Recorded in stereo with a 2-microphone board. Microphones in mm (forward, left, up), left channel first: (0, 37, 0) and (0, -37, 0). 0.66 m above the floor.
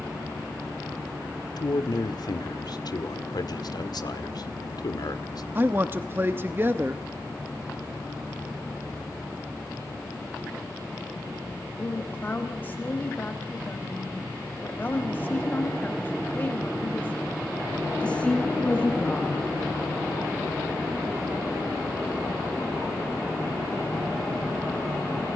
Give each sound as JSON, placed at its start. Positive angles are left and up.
{"t": 1.6, "sound": "a man speaking", "side_deg": 65, "distance_m": 1.8}
{"t": 5.5, "sound": "a man speaking", "side_deg": -30, "distance_m": 0.9}
{"t": 11.8, "sound": "a woman speaking", "side_deg": 25, "distance_m": 4.5}
{"t": 18.0, "sound": "a woman speaking", "side_deg": 15, "distance_m": 8.5}